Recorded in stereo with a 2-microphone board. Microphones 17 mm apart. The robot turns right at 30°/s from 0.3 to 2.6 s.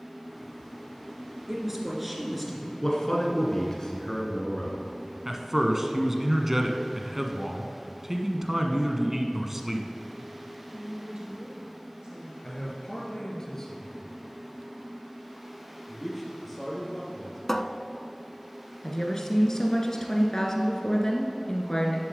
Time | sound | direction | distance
1.5 | a woman speaking | 25° right | 2 m
2.8 | a man speaking | 30° left (ahead or behind) | 1.5 m
5.2 | a man speaking | 15° right (ahead or behind) | 1.0 m
10.7 | a woman speaking | 55° right (ahead or behind) | 4.5 m
12.4 | a man speaking | 35° left (ahead or behind) | 3 m
15.9 | a man speaking | 5° left (ahead or behind) | 3.5 m
17.5 | a cupboard door | 20° left (ahead or behind) | 0.5 m
18.8 | a woman speaking | 35° left (ahead or behind) | 1.6 m